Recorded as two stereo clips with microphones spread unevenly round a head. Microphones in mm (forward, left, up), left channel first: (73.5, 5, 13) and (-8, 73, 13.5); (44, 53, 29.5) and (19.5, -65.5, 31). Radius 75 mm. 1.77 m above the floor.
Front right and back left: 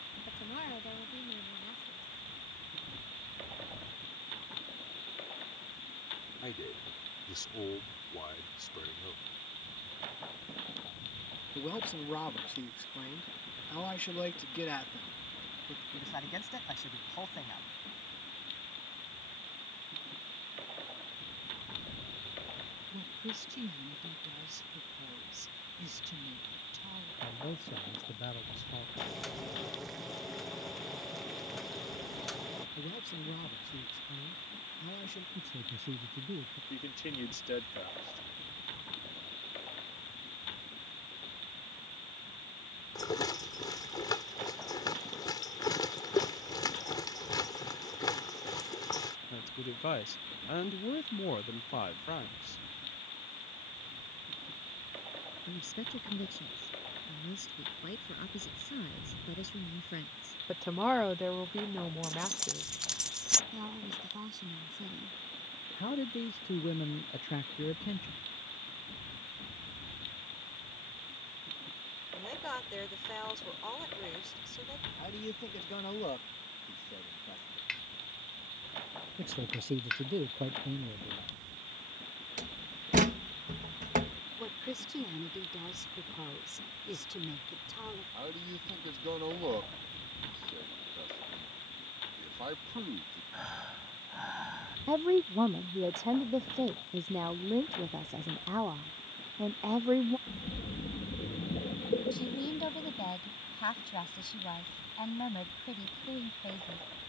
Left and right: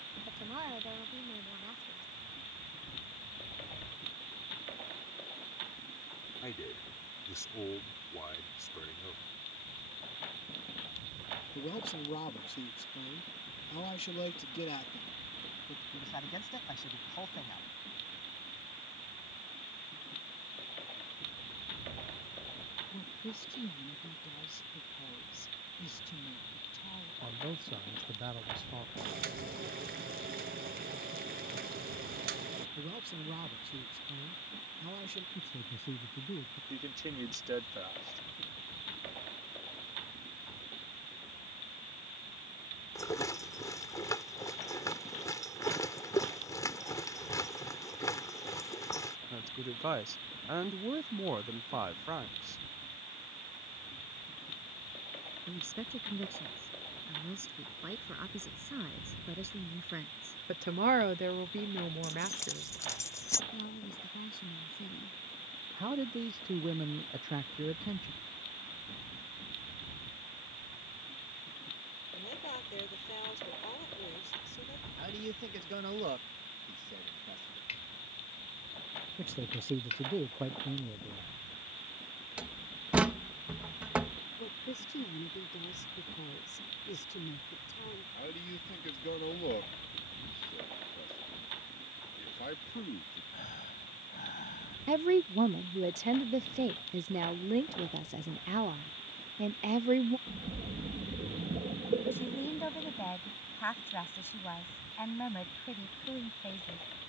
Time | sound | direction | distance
0.3 | a woman speaking | 50° right | ?
6.4 | a man speaking | 10° left | ?
11.6 | a man speaking | 35° left | ?
15.9 | a man speaking | 20° left | ?
22.9 | a woman speaking | 135° left | ?
27.2 | a man speaking | 55° right | ?
29.0 | boiling | 130° right | ?
32.8 | a man speaking | 60° right | ?
35.4 | a man speaking | 125° left | ?
36.7 | a man speaking | 45° right | ?
43.0 | a rattle | 15° left | ?
49.3 | a woman speaking | 40° right | ?
55.5 | a woman speaking | 30° right | ?
60.5 | a woman speaking | 130° right | ?
62.0 | keys jangling | 70° left | ?
63.5 | a woman speaking | 85° left | ?
65.7 | a man speaking | 55° right | ?
72.1 | a woman speaking | 45° left | ?
75.0 | a man speaking | 90° right | ?
77.7 | cutlery clinking | 45° left | ?
79.2 | a man speaking | 175° right | ?
82.4 | a door slam | 175° left | ?
84.4 | a woman speaking | 55° left | ?
88.1 | a man speaking | 100° left | ?
93.3 | breathing | 60° left | ?
94.9 | a woman speaking | 145° right | ?
100.3 | a splash | 65° right | ?
102.1 | a woman speaking | 5° left | ?